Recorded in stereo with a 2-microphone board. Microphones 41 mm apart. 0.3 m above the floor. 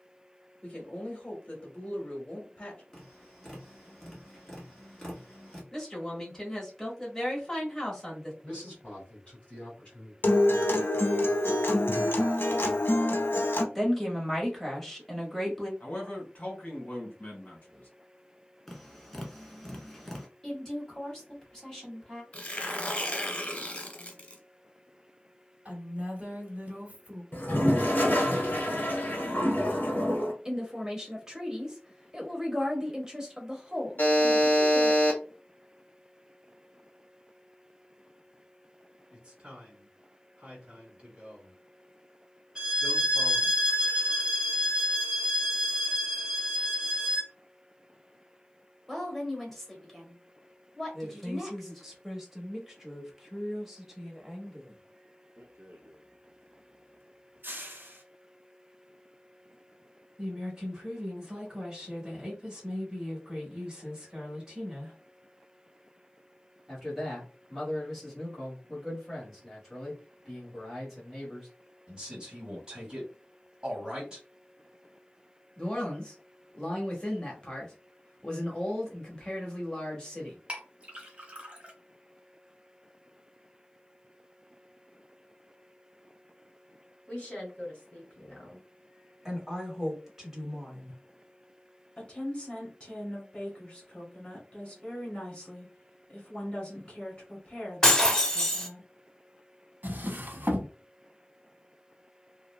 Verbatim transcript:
We can only hope that the Boolaroo won't patch. Mister Wilmington has built a very fine house on this. Missus Botham took the opportunity. Then came a mighty crash and a great blink. However, talking won't mend matters. In due course, the procession packed. Another little fool. In the formation of treaties, it will regard the interest of the whole. It's time, high time to go. Don't follow me. Well, then you went to sleep again. What Their did you do next? Their faces expressed a mixture of curiosity and anger. The American Peruvians likewise share that Apis may be of great use in Scarlatina. After that, Mother and Missus Newcomb were good friends, naturally, being brides and neighbors. And since he won't take it, all right. New Orleans, lying within that part, was an old and comparatively large city. We should go to sleep, you know. And I hope to do mine. A ten cent tin of baker's coconut does very nicely if one doesn't care to prepare the coconut.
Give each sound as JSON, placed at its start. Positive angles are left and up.
{"t": 0.6, "sound": "a woman speaking", "side_deg": 25, "distance_m": 1.0}
{"t": 2.9, "sound": "tapping", "side_deg": 10, "distance_m": 1.4}
{"t": 5.7, "sound": "a woman speaking", "side_deg": 10, "distance_m": 1.1}
{"t": 8.4, "sound": "a man speaking", "side_deg": 25, "distance_m": 1.9}
{"t": 10.2, "sound": "a guitar", "side_deg": 60, "distance_m": 0.6}
{"t": 13.8, "sound": "a woman speaking", "side_deg": 5, "distance_m": 1.1}
{"t": 15.8, "sound": "a man speaking", "side_deg": 35, "distance_m": 1.5}
{"t": 18.7, "sound": "tapping", "side_deg": 5, "distance_m": 0.8}
{"t": 20.4, "sound": "a woman speaking", "side_deg": 10, "distance_m": 1.9}
{"t": 22.3, "sound": "tearing paper", "side_deg": 30, "distance_m": 0.8}
{"t": 25.6, "sound": "a woman speaking", "side_deg": -35, "distance_m": 1.2}
{"t": 27.3, "sound": "a toilet flushing", "side_deg": 50, "distance_m": 0.9}
{"t": 30.4, "sound": "a woman speaking", "side_deg": -15, "distance_m": 0.9}
{"t": 34.0, "sound": "a buzzer", "side_deg": 50, "distance_m": 1.0}
{"t": 39.1, "sound": "a man speaking", "side_deg": -20, "distance_m": 1.8}
{"t": 42.5, "sound": "a violin", "side_deg": -15, "distance_m": 1.1}
{"t": 48.9, "sound": "a woman speaking", "side_deg": 5, "distance_m": 1.0}
{"t": 50.9, "sound": "a woman speaking", "side_deg": -10, "distance_m": 0.9}
{"t": 55.4, "sound": "a rattle", "side_deg": -60, "distance_m": 0.7}
{"t": 60.2, "sound": "a woman speaking", "side_deg": -10, "distance_m": 1.6}
{"t": 66.7, "sound": "a man speaking", "side_deg": -5, "distance_m": 1.5}
{"t": 71.9, "sound": "a man speaking", "side_deg": -15, "distance_m": 1.9}
{"t": 75.6, "sound": "a man speaking", "side_deg": 20, "distance_m": 0.9}
{"t": 80.5, "sound": "a clink", "side_deg": -25, "distance_m": 0.9}
{"t": 87.1, "sound": "a woman speaking", "side_deg": 25, "distance_m": 1.9}
{"t": 89.2, "sound": "a woman speaking", "side_deg": -5, "distance_m": 1.9}
{"t": 92.0, "sound": "a woman speaking", "side_deg": 30, "distance_m": 1.5}
{"t": 97.8, "sound": "breaking glass", "side_deg": 15, "distance_m": 0.6}
{"t": 99.8, "sound": "a drawer", "side_deg": -50, "distance_m": 0.6}